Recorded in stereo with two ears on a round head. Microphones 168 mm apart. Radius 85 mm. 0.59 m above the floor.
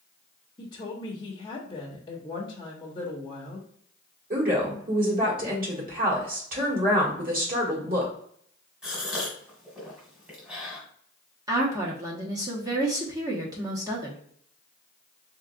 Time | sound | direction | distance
0.6 | a woman speaking | 25° left (ahead or behind) | 0.9 m
4.3 | a woman speaking | 50° right (ahead or behind) | 1.7 m
8.8 | a gasp | 5° right (ahead or behind) | 1.5 m
11.5 | a woman speaking | 20° right (ahead or behind) | 1.0 m